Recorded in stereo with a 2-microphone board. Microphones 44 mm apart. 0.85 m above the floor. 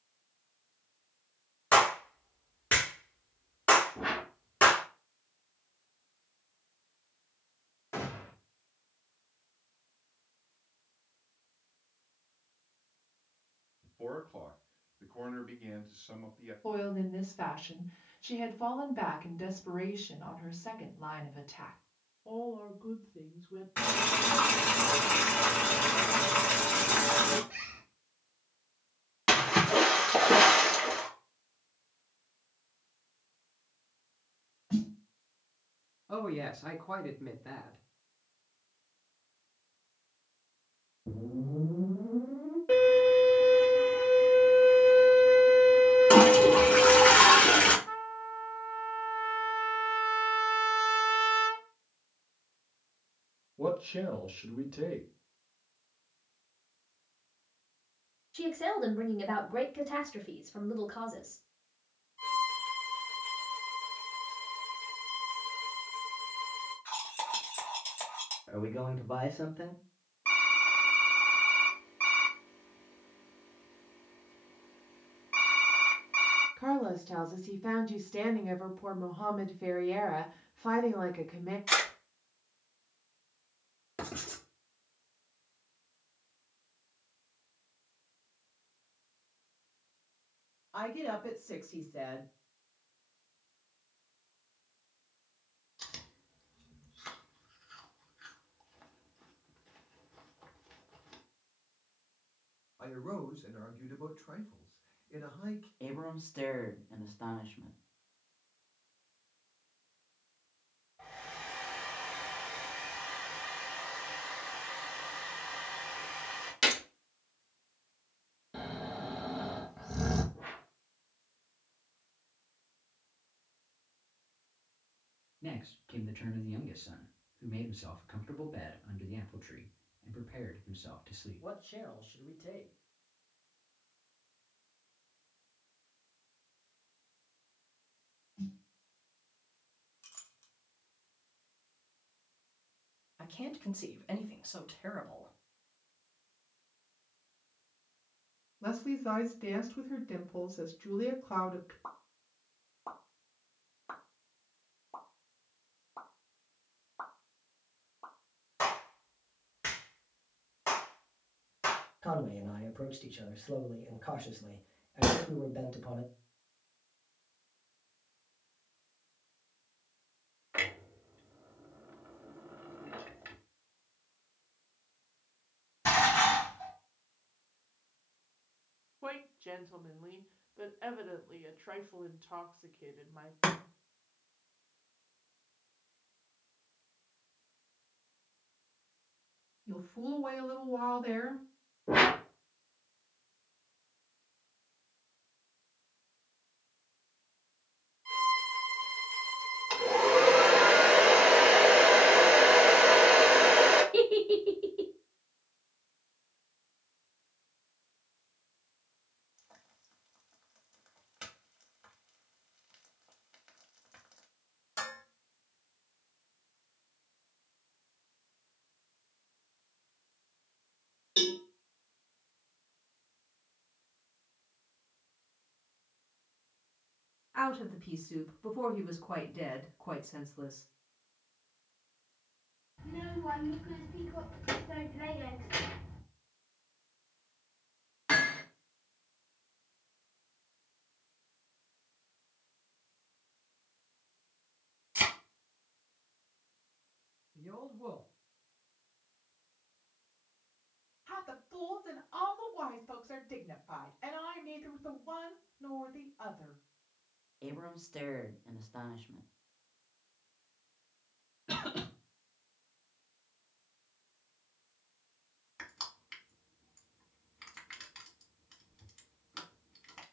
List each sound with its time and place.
1.7 s a clap: 40° left (ahead or behind), 1.6 m
4.0 s a whoosh: 10° left (ahead or behind), 1.2 m
7.9 s a gunshot: 80° left, 1.0 m
13.8 s a man speaking: 20° right (ahead or behind), 0.9 m
16.6 s a woman speaking: 65° left (ahead or behind), 1.5 m
22.2 s a woman speaking: 65° left (ahead or behind), 1.5 m
23.8 s boiling: 45° left (ahead or behind), 1.4 m
27.5 s a bird: 40° right (ahead or behind), 0.7 m
29.3 s a splash: 10° left (ahead or behind), 1.1 m
34.7 s a snare drum: 20° left (ahead or behind), 1.3 m
36.1 s a man speaking: centre (ahead or behind), 1.2 m
41.1 s a whoosh: 45° left (ahead or behind), 1.2 m
42.7 s a violin: 55° left (ahead or behind), 1.0 m
46.1 s a toilet flushing: 30° left (ahead or behind), 0.5 m
47.9 s a trumpet: 80° left, 1.7 m
53.6 s a man speaking: 25° right (ahead or behind), 1.0 m
58.3 s a woman speaking: 10° left (ahead or behind), 1.4 m
62.2 s a violin: 60° left (ahead or behind), 1.1 m
66.8 s cutlery clinking: 50° left (ahead or behind), 1.1 m
68.5 s a man speaking: 60° left (ahead or behind), 2.0 m
70.2 s typing on a keyboard: 55° left (ahead or behind), 1.1 m
76.6 s a woman speaking: centre (ahead or behind), 1.0 m
81.7 s a camera shutter: 15° left (ahead or behind), 1.2 m
84.0 s writing: 40° left (ahead or behind), 1.6 m
90.7 s a woman speaking: 75° left (ahead or behind), 1.4 m
95.8 s chewing: centre (ahead or behind), 0.7 m
102.8 s a man speaking: 70° left (ahead or behind), 2 m
105.8 s a man speaking: 40° left (ahead or behind), 0.8 m
111.0 s a hair dryer: 20° left (ahead or behind), 1.3 m
116.6 s a gunshot: 5° right (ahead or behind), 0.6 m
118.5 s snoring: centre (ahead or behind), 0.7 m
120.3 s a whoosh: 50° left (ahead or behind), 0.8 m
125.4 s a man speaking: 65° left (ahead or behind), 2.0 m
131.4 s a man speaking: 65° left (ahead or behind), 1.2 m
138.4 s a snare drum: 60° left (ahead or behind), 2 m
140.0 s a clink: 65° left (ahead or behind), 0.7 m
143.2 s a woman speaking: 30° left (ahead or behind), 1.0 m
148.6 s a woman speaking: 70° left (ahead or behind), 1.1 m
151.8 s a pop: 65° left (ahead or behind), 0.8 m
158.6 s a clap: 65° left (ahead or behind), 1.5 m
162.0 s a man speaking: 35° left (ahead or behind), 1.3 m
165.0 s a gunshot: 25° right (ahead or behind), 0.7 m
170.5 s a clunk: 55° right (ahead or behind), 0.6 m
175.8 s dishes clattering: 85° left, 2 m
179.0 s a woman speaking: 35° right (ahead or behind), 0.5 m
183.4 s chopping: 30° left (ahead or behind), 0.7 m
189.7 s a woman speaking: 70° left (ahead or behind), 2 m
191.9 s a whoosh: 30° left (ahead or behind), 1.0 m
198.1 s a violin: 60° left (ahead or behind), 1.2 m
199.7 s a hair dryer: 25° right (ahead or behind), 1.1 m
203.9 s a giggle: 20° right (ahead or behind), 0.9 m
209.4 s frying: 10° right (ahead or behind), 0.7 m
214.8 s dishes clattering: 75° left (ahead or behind), 1.0 m
221.2 s a cowbell: 30° left (ahead or behind), 1.3 m
227.3 s a woman speaking: 30° left (ahead or behind), 1.4 m
232.8 s a child speaking: 55° left (ahead or behind), 1.4 m
238.1 s hammering: 35° left (ahead or behind), 1.1 m
244.9 s a thud: 40° right (ahead or behind), 1.0 m
247.3 s a man speaking: 40° right (ahead or behind), 0.9 m
251.1 s a woman speaking: 55° left (ahead or behind), 1.6 m
257.4 s a man speaking: 5° right (ahead or behind), 0.6 m
261.5 s a cough: 20° left (ahead or behind), 0.9 m
265.6 s crushing: 10° left (ahead or behind), 1.1 m